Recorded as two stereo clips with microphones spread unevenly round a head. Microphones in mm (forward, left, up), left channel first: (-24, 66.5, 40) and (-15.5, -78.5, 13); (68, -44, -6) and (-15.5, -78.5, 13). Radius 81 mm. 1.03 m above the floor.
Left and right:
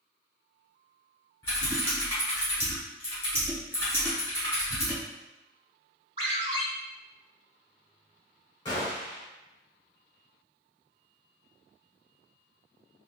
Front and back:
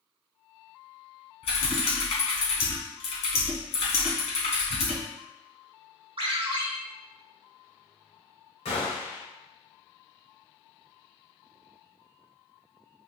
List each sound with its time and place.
1.4 s typing on a keyboard: 25° left, 1.5 m
6.2 s a ringtone: 145° right, 1.3 m
8.7 s a gunshot: 35° left, 1.1 m